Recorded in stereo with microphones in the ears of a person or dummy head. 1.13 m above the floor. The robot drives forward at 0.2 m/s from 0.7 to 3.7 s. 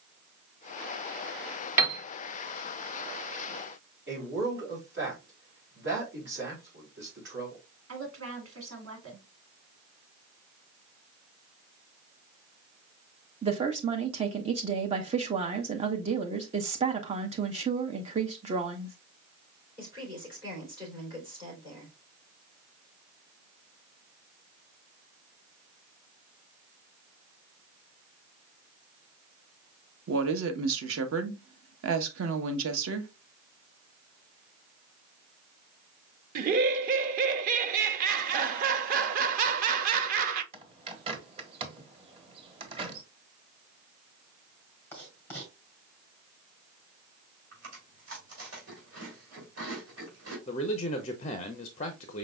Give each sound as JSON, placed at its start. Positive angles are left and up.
{"t": 1.8, "sound": "a piano", "side_deg": -10, "distance_m": 1.0}
{"t": 4.1, "sound": "a man speaking", "side_deg": -55, "distance_m": 3.0}
{"t": 7.9, "sound": "a woman speaking", "side_deg": -80, "distance_m": 2.5}
{"t": 13.4, "sound": "a woman speaking", "side_deg": -30, "distance_m": 0.8}
{"t": 19.8, "sound": "a woman speaking", "side_deg": -20, "distance_m": 3.0}
{"t": 30.1, "sound": "a woman speaking", "side_deg": -80, "distance_m": 1.0}
{"t": 36.4, "sound": "laughter", "side_deg": -50, "distance_m": 0.8}
{"t": 40.5, "sound": "a bird", "side_deg": -35, "distance_m": 1.1}
{"t": 44.9, "sound": "writing", "side_deg": 10, "distance_m": 1.7}
{"t": 47.5, "sound": "chewing", "side_deg": -70, "distance_m": 3.0}
{"t": 50.5, "sound": "a man speaking", "side_deg": 30, "distance_m": 0.5}